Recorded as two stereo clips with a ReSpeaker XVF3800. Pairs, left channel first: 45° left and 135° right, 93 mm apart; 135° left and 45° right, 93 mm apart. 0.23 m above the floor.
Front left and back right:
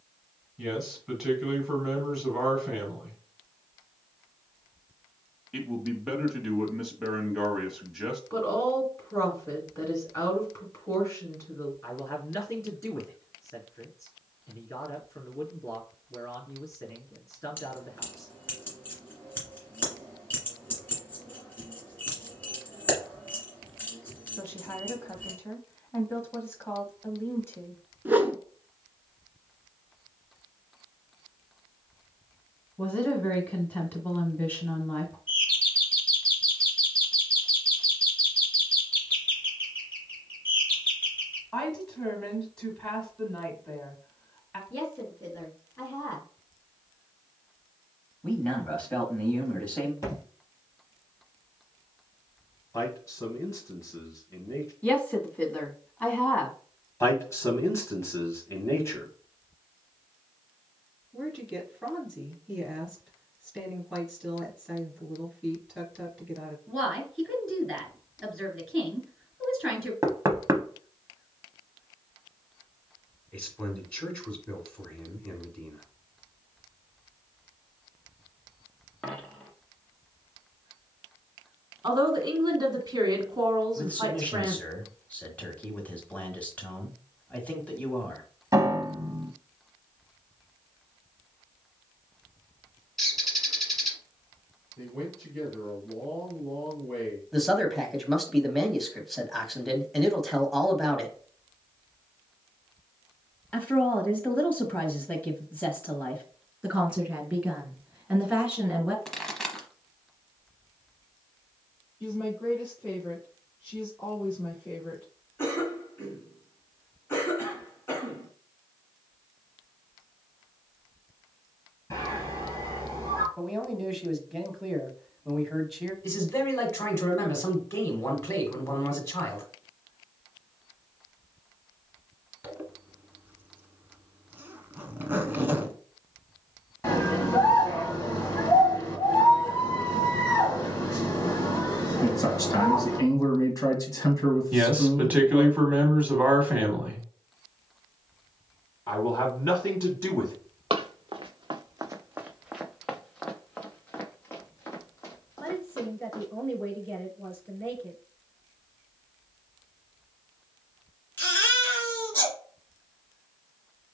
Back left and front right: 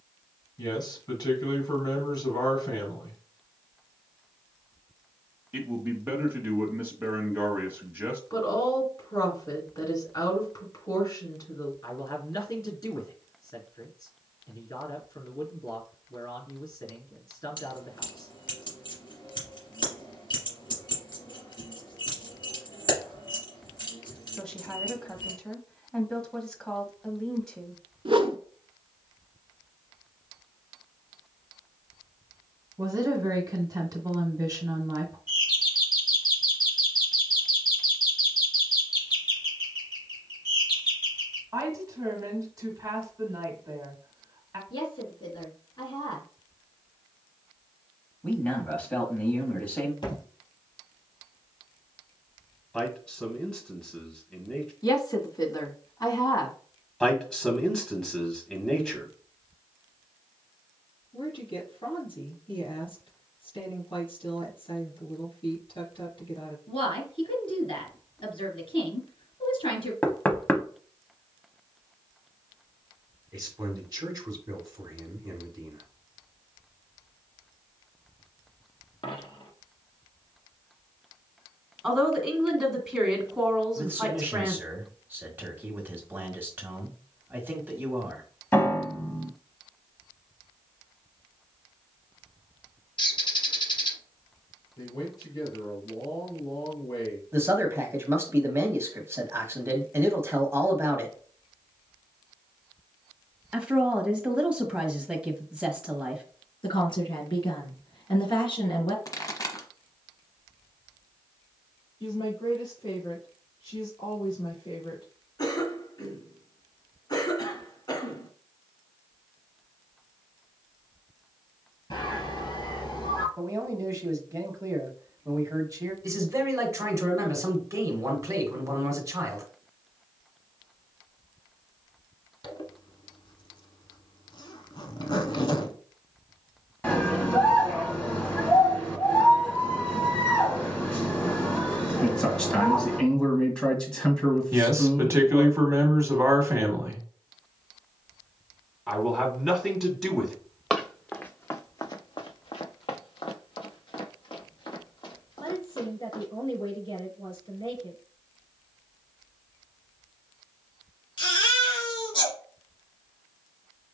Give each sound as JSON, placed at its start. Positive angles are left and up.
{"t": 0.6, "sound": "a man speaking", "azimuth_deg": 140, "distance_m": 2.0}
{"t": 5.5, "sound": "a man speaking", "azimuth_deg": -50, "distance_m": 1.1}
{"t": 8.3, "sound": "a woman speaking", "azimuth_deg": 100, "distance_m": 2.5}
{"t": 11.8, "sound": "a man speaking", "azimuth_deg": 100, "distance_m": 3.0}
{"t": 17.6, "sound": "keys jangling", "azimuth_deg": 110, "distance_m": 2.0}
{"t": 24.3, "sound": "a woman speaking", "azimuth_deg": 60, "distance_m": 1.1}
{"t": 28.1, "sound": "a whoosh", "azimuth_deg": -65, "distance_m": 0.5}
{"t": 32.8, "sound": "a woman speaking", "azimuth_deg": -20, "distance_m": 1.7}
{"t": 35.3, "sound": "a doorbell", "azimuth_deg": 115, "distance_m": 2.5}
{"t": 41.5, "sound": "a woman speaking", "azimuth_deg": -30, "distance_m": 1.4}
{"t": 44.7, "sound": "a woman speaking", "azimuth_deg": 100, "distance_m": 3.0}
{"t": 48.2, "sound": "a man speaking", "azimuth_deg": 90, "distance_m": 1.5}
{"t": 50.0, "sound": "a thud", "azimuth_deg": 100, "distance_m": 3.0}
{"t": 52.7, "sound": "a man speaking", "azimuth_deg": 60, "distance_m": 1.5}
{"t": 54.8, "sound": "a woman speaking", "azimuth_deg": 110, "distance_m": 1.7}
{"t": 57.0, "sound": "a man speaking", "azimuth_deg": 60, "distance_m": 1.5}
{"t": 61.1, "sound": "a woman speaking", "azimuth_deg": 130, "distance_m": 3.0}
{"t": 66.7, "sound": "a woman speaking", "azimuth_deg": 130, "distance_m": 2.5}
{"t": 70.0, "sound": "knocking", "azimuth_deg": -160, "distance_m": 0.8}
{"t": 73.3, "sound": "a man speaking", "azimuth_deg": -20, "distance_m": 1.5}
{"t": 79.0, "sound": "a dropped coin", "azimuth_deg": 125, "distance_m": 1.4}
{"t": 81.8, "sound": "a woman speaking", "azimuth_deg": -120, "distance_m": 1.5}
{"t": 83.8, "sound": "a man speaking", "azimuth_deg": -5, "distance_m": 1.5}
{"t": 88.5, "sound": "a piano", "azimuth_deg": -170, "distance_m": 1.3}
{"t": 93.0, "sound": "a bird", "azimuth_deg": 135, "distance_m": 1.6}
{"t": 94.8, "sound": "a man speaking", "azimuth_deg": 135, "distance_m": 2.0}
{"t": 97.3, "sound": "a man speaking", "azimuth_deg": -45, "distance_m": 1.0}
{"t": 103.5, "sound": "a woman speaking", "azimuth_deg": 15, "distance_m": 1.1}
{"t": 106.6, "sound": "a woman speaking", "azimuth_deg": 145, "distance_m": 2.5}
{"t": 109.0, "sound": "a pop", "azimuth_deg": 125, "distance_m": 1.0}
{"t": 112.0, "sound": "a woman speaking", "azimuth_deg": 115, "distance_m": 2.5}
{"t": 115.4, "sound": "a cough", "azimuth_deg": 105, "distance_m": 2.5}
{"t": 121.9, "sound": "a bird", "azimuth_deg": 100, "distance_m": 3.0}
{"t": 123.4, "sound": "a man speaking", "azimuth_deg": -45, "distance_m": 1.1}
{"t": 126.0, "sound": "a man speaking", "azimuth_deg": -10, "distance_m": 1.5}
{"t": 132.4, "sound": "a zipper", "azimuth_deg": 160, "distance_m": 0.7}
{"t": 136.8, "sound": "a scream", "azimuth_deg": 80, "distance_m": 1.4}
{"t": 142.0, "sound": "a man speaking", "azimuth_deg": 60, "distance_m": 1.9}
{"t": 144.5, "sound": "a man speaking", "azimuth_deg": -75, "distance_m": 1.2}
{"t": 148.9, "sound": "a man speaking", "azimuth_deg": 55, "distance_m": 1.6}
{"t": 150.7, "sound": "running footsteps", "azimuth_deg": -135, "distance_m": 0.9}
{"t": 155.4, "sound": "a woman speaking", "azimuth_deg": 110, "distance_m": 3.0}
{"t": 161.2, "sound": "a baby crying", "azimuth_deg": 110, "distance_m": 2.5}